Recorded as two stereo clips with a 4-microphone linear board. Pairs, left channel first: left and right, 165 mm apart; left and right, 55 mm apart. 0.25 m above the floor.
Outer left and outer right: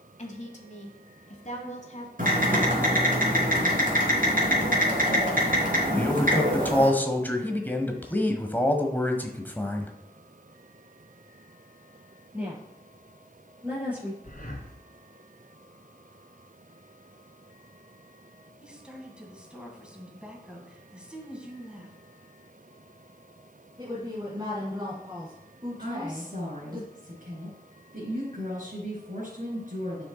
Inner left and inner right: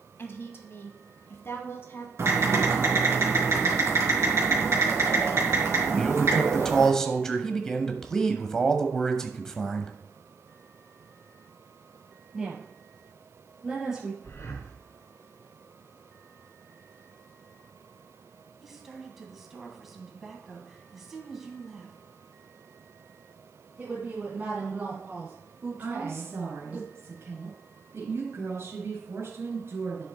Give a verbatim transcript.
And he to me, if thou wilt have... He overtook the tall soldier. He began to plead with all the words he could find. Now, let us read. You started to the store for some tobacco as soon as you left. It would be what Madame Blanc calls outrage. I'm sorry, Sir Kenneth, that you girls should be forced to endure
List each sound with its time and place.
0.2 s a woman speaking: 45° left (ahead or behind), 1.3 m
2.2 s typing on a keyboard: 55° right (ahead or behind), 3.5 m
5.9 s a man speaking: 10° left (ahead or behind), 1.1 m
12.3 s a woman speaking: 10° right (ahead or behind), 4 m
14.2 s breathing: 55° left (ahead or behind), 1.5 m
18.6 s a woman speaking: 5° right (ahead or behind), 2 m
23.8 s a woman speaking: 30° right (ahead or behind), 2 m
25.8 s a woman speaking: 55° right (ahead or behind), 3.5 m